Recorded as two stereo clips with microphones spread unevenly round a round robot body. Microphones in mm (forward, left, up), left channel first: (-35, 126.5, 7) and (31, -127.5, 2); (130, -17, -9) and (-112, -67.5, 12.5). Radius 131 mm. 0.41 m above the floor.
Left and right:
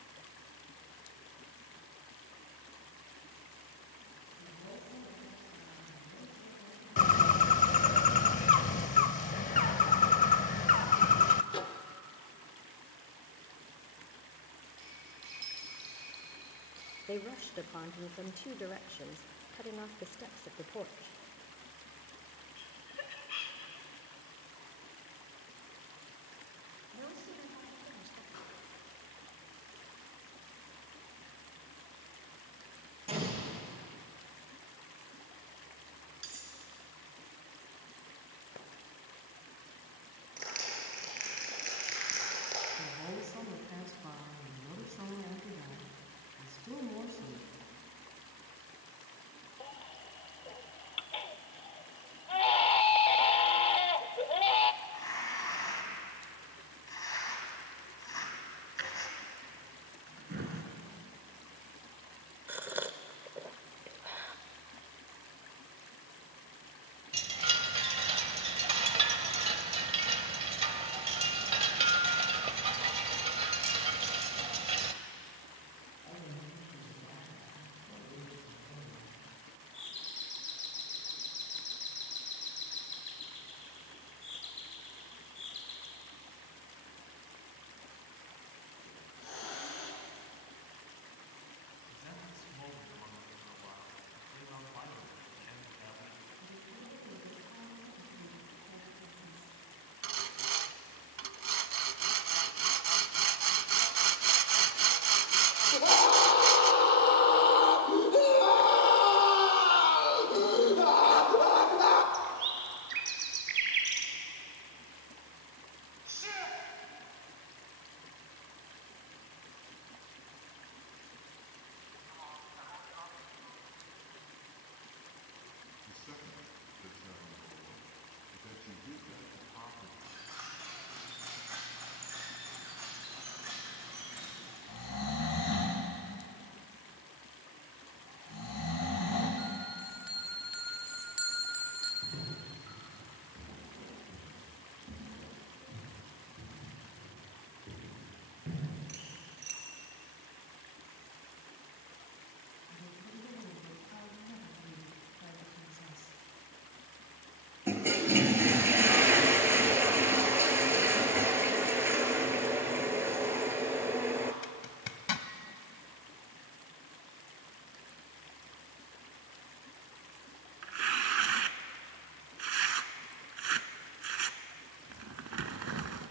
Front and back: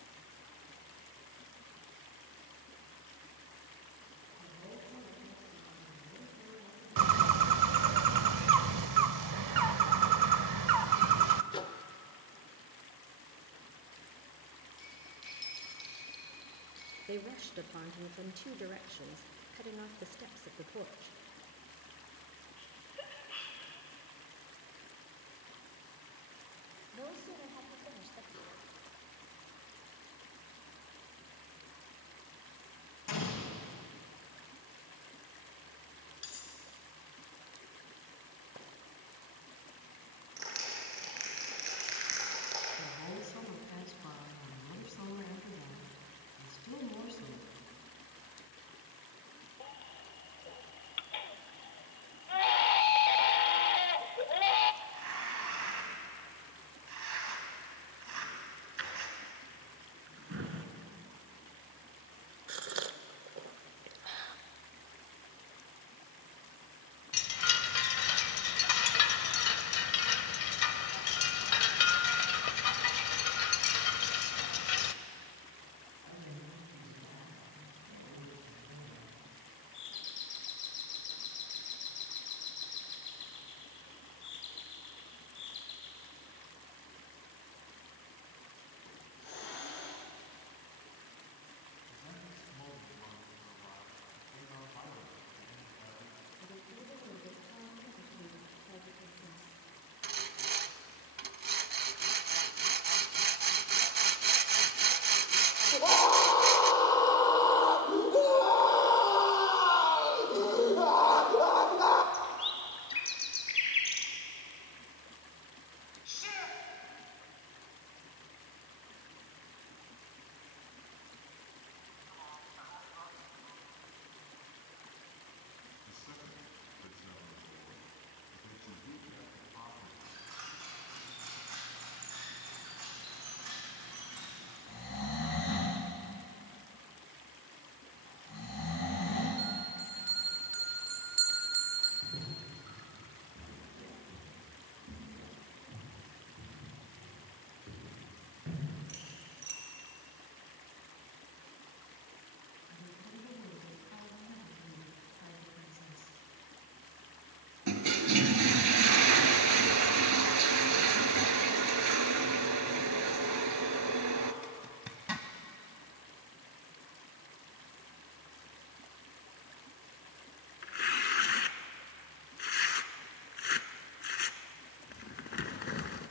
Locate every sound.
4.4 s a woman speaking: 125° left, 7 m
7.0 s a bird: 170° left, 0.5 m
11.5 s a microwave: 50° left, 0.8 m
14.8 s cutlery clinking: 80° right, 7.5 m
17.1 s a woman speaking: straight behind, 0.8 m
22.6 s laughter: 95° left, 2 m
26.9 s a woman speaking: 100° right, 2.5 m
28.3 s a microwave: 85° left, 3.5 m
33.1 s an explosion: 5° right, 5 m
36.2 s cutlery clinking: 30° right, 3.5 m
38.5 s a splash: 145° left, 1.9 m
40.4 s a clap: 135° right, 7 m
42.8 s a woman speaking: 5° left, 3 m
49.6 s a baby crying: 40° left, 0.5 m
54.8 s tearing paper: straight behind, 3 m
58.8 s a drawer: 130° right, 2.5 m
62.5 s a gasp: 155° right, 0.8 m
67.1 s a chime: 5° right, 0.9 m
76.0 s a man speaking: 175° left, 9.5 m
79.7 s a doorbell: 45° left, 3.5 m
88.8 s a hiss: 65° left, 4.5 m
91.9 s a man speaking: 80° left, 3.5 m
96.4 s a woman speaking: 60° right, 8.5 m
100.0 s sawing: 120° right, 0.7 m
105.7 s a scream: 75° left, 1.2 m
112.1 s a bird: 55° right, 3 m
116.0 s a shout: 5° left, 4 m
122.1 s a man speaking: 150° right, 3 m
125.9 s a man speaking: 20° left, 4.5 m
130.0 s a squeak: 155° right, 5 m
134.7 s snoring: 70° left, 6.5 m
139.4 s a bell: 160° right, 2.5 m
142.0 s footsteps: 130° right, 9.5 m
148.9 s cutlery clinking: 125° right, 3.5 m
152.7 s a woman speaking: 50° left, 3 m
157.7 s a toilet flushing: 155° right, 1.3 m
164.4 s a zipper: 105° left, 1.3 m
170.6 s tearing paper: 40° right, 0.9 m